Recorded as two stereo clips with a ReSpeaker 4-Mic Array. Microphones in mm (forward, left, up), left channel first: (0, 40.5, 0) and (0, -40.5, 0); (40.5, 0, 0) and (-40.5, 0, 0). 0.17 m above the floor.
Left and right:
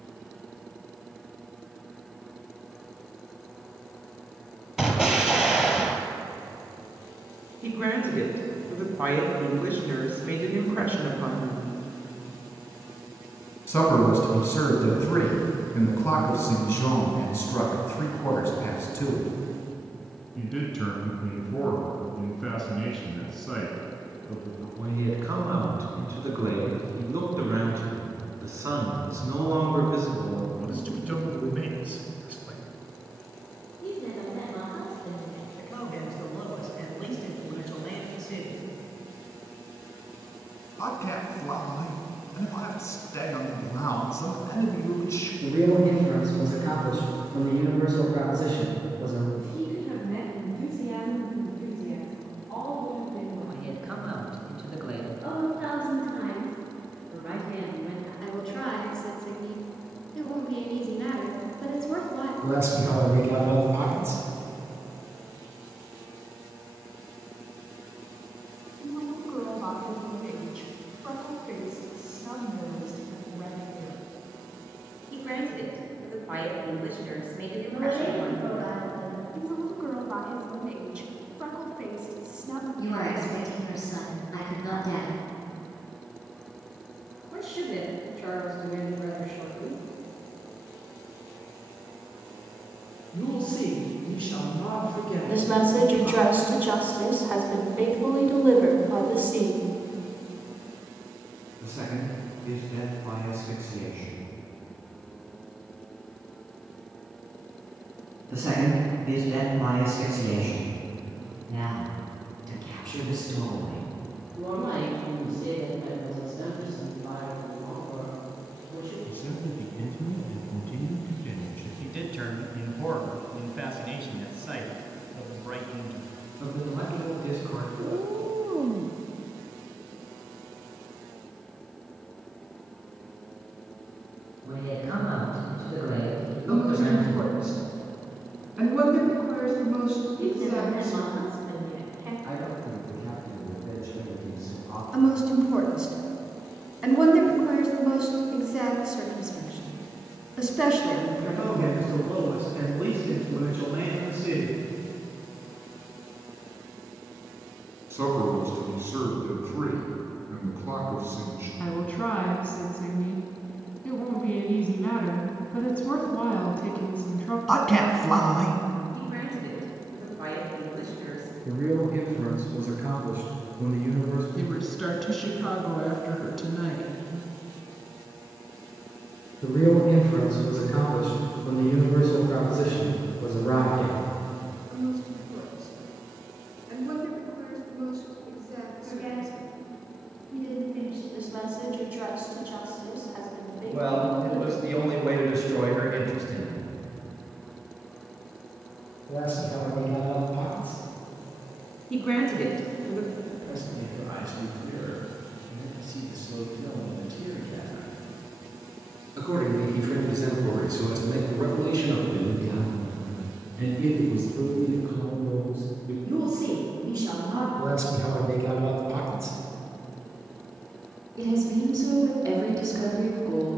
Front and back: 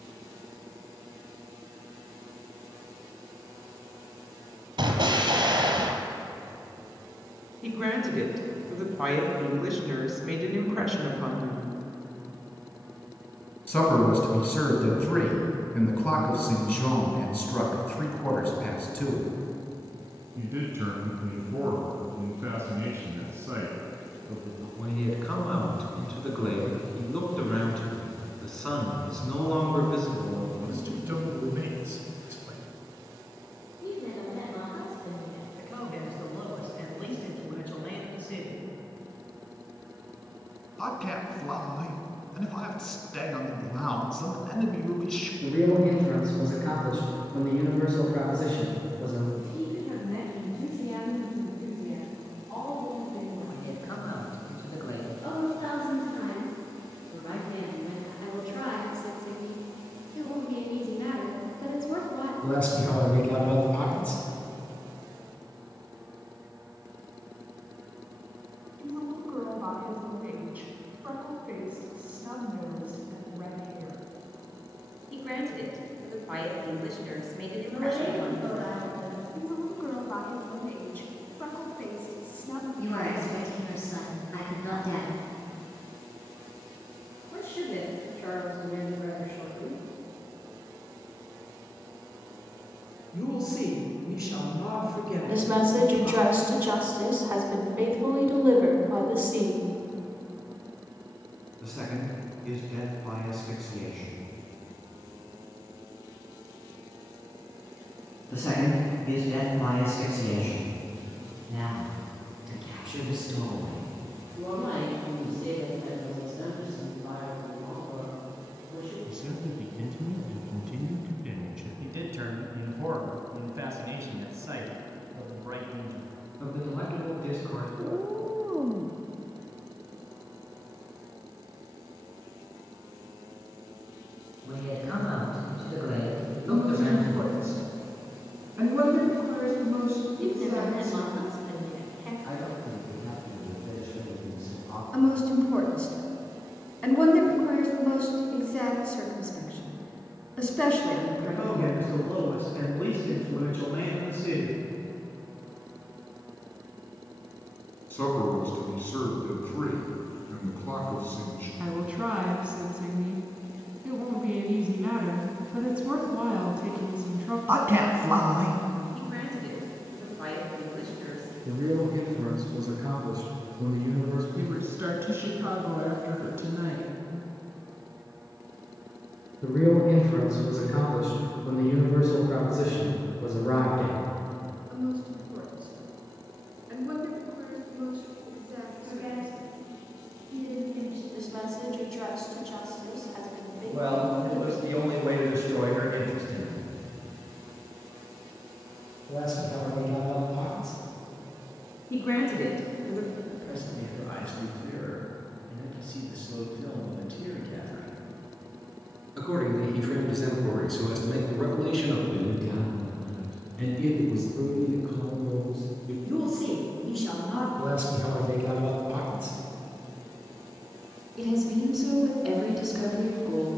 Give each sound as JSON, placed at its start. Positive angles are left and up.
{"t": 4.8, "sound": "an explosion", "azimuth_deg": -175, "distance_m": 0.7}
{"t": 7.6, "sound": "a woman speaking", "azimuth_deg": -100, "distance_m": 1.1}
{"t": 13.7, "sound": "a man speaking", "azimuth_deg": 50, "distance_m": 1.6}
{"t": 20.4, "sound": "a man speaking", "azimuth_deg": 180, "distance_m": 1.3}
{"t": 24.8, "sound": "a man speaking", "azimuth_deg": -80, "distance_m": 1.7}
{"t": 30.6, "sound": "a man speaking", "azimuth_deg": -150, "distance_m": 1.3}
{"t": 33.8, "sound": "a woman speaking", "azimuth_deg": 20, "distance_m": 1.9}
{"t": 35.6, "sound": "a man speaking", "azimuth_deg": 25, "distance_m": 1.8}
{"t": 40.8, "sound": "a man speaking", "azimuth_deg": 70, "distance_m": 1.5}
{"t": 45.4, "sound": "a man speaking", "azimuth_deg": -75, "distance_m": 2.5}
{"t": 49.3, "sound": "a woman speaking", "azimuth_deg": 5, "distance_m": 3.0}
{"t": 53.4, "sound": "a man speaking", "azimuth_deg": -20, "distance_m": 1.4}
{"t": 55.2, "sound": "a woman speaking", "azimuth_deg": -20, "distance_m": 2.5}
{"t": 58.2, "sound": "a woman speaking", "azimuth_deg": 10, "distance_m": 1.8}
{"t": 62.4, "sound": "a man speaking", "azimuth_deg": -65, "distance_m": 2.0}
{"t": 68.8, "sound": "a woman speaking", "azimuth_deg": -155, "distance_m": 1.1}
{"t": 75.1, "sound": "a woman speaking", "azimuth_deg": -90, "distance_m": 1.7}
{"t": 77.7, "sound": "a woman speaking", "azimuth_deg": -80, "distance_m": 3.0}
{"t": 79.3, "sound": "a woman speaking", "azimuth_deg": -35, "distance_m": 1.2}
{"t": 82.8, "sound": "a woman speaking", "azimuth_deg": 50, "distance_m": 2.5}
{"t": 87.3, "sound": "a woman speaking", "azimuth_deg": -5, "distance_m": 1.2}
{"t": 93.1, "sound": "a woman speaking", "azimuth_deg": 20, "distance_m": 1.8}
{"t": 95.3, "sound": "a woman speaking", "azimuth_deg": -135, "distance_m": 1.2}
{"t": 101.6, "sound": "a man speaking", "azimuth_deg": -85, "distance_m": 1.4}
{"t": 108.3, "sound": "a man speaking", "azimuth_deg": -50, "distance_m": 1.6}
{"t": 111.5, "sound": "a man speaking", "azimuth_deg": -100, "distance_m": 2.5}
{"t": 114.3, "sound": "a woman speaking", "azimuth_deg": -75, "distance_m": 3.0}
{"t": 119.1, "sound": "a man speaking", "azimuth_deg": 110, "distance_m": 1.1}
{"t": 121.8, "sound": "a man speaking", "azimuth_deg": -160, "distance_m": 1.2}
{"t": 126.4, "sound": "a man speaking", "azimuth_deg": -55, "distance_m": 1.5}
{"t": 127.8, "sound": "a cat meowing", "azimuth_deg": -100, "distance_m": 0.8}
{"t": 134.4, "sound": "a man speaking", "azimuth_deg": -95, "distance_m": 2.0}
{"t": 136.5, "sound": "a woman speaking", "azimuth_deg": -155, "distance_m": 1.9}
{"t": 140.2, "sound": "a woman speaking", "azimuth_deg": -85, "distance_m": 1.8}
{"t": 142.2, "sound": "a woman speaking", "azimuth_deg": -55, "distance_m": 2.0}
{"t": 144.9, "sound": "a woman speaking", "azimuth_deg": -40, "distance_m": 1.1}
{"t": 151.2, "sound": "a man speaking", "azimuth_deg": -45, "distance_m": 1.2}
{"t": 157.9, "sound": "a man speaking", "azimuth_deg": -55, "distance_m": 1.6}
{"t": 161.6, "sound": "a woman speaking", "azimuth_deg": 130, "distance_m": 1.2}
{"t": 167.5, "sound": "a man speaking", "azimuth_deg": 175, "distance_m": 1.2}
{"t": 168.9, "sound": "a woman speaking", "azimuth_deg": -85, "distance_m": 2.5}
{"t": 171.4, "sound": "a man speaking", "azimuth_deg": -150, "distance_m": 2.5}
{"t": 174.3, "sound": "a woman speaking", "azimuth_deg": 180, "distance_m": 1.4}
{"t": 179.4, "sound": "a man speaking", "azimuth_deg": 25, "distance_m": 1.5}
{"t": 184.7, "sound": "a woman speaking", "azimuth_deg": -115, "distance_m": 1.6}
{"t": 188.8, "sound": "a woman speaking", "azimuth_deg": -145, "distance_m": 1.7}
{"t": 191.1, "sound": "a woman speaking", "azimuth_deg": -70, "distance_m": 1.5}
{"t": 193.7, "sound": "a man speaking", "azimuth_deg": -130, "distance_m": 2.0}
{"t": 199.1, "sound": "a man speaking", "azimuth_deg": 25, "distance_m": 3.0}
{"t": 201.9, "sound": "a woman speaking", "azimuth_deg": 15, "distance_m": 1.2}
{"t": 203.2, "sound": "a man speaking", "azimuth_deg": -70, "distance_m": 2.5}
{"t": 209.2, "sound": "a man speaking", "azimuth_deg": -90, "distance_m": 2.0}
{"t": 212.1, "sound": "a man speaking", "azimuth_deg": -80, "distance_m": 1.6}
{"t": 216.0, "sound": "a woman speaking", "azimuth_deg": -90, "distance_m": 2.5}
{"t": 217.6, "sound": "a man speaking", "azimuth_deg": -120, "distance_m": 1.8}
{"t": 221.2, "sound": "a woman speaking", "azimuth_deg": -95, "distance_m": 2.0}